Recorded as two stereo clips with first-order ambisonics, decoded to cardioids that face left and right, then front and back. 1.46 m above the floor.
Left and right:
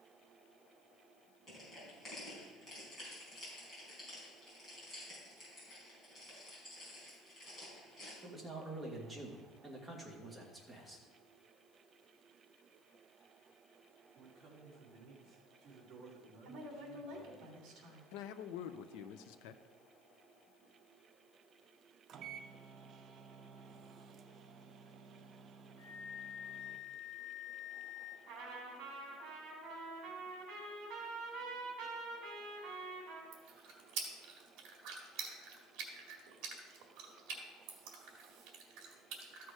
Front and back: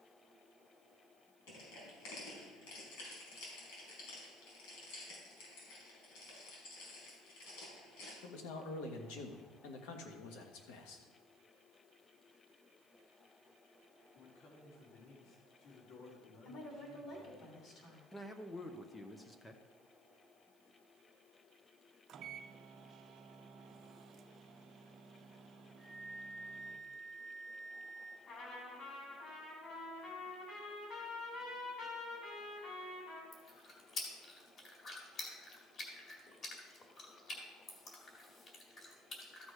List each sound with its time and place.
1.5 s crushing: 15° left, 4.5 m
8.2 s a man speaking: 5° right, 1.8 m
14.2 s a man speaking: 25° right, 4 m
16.4 s a woman speaking: 45° right, 3 m
18.1 s a man speaking: 80° left, 0.8 m
22.1 s a microwave: 135° right, 0.5 m
25.8 s a flute: 105° left, 1.3 m
28.3 s a trumpet: 50° right, 3 m
33.3 s chewing: 60° right, 2.0 m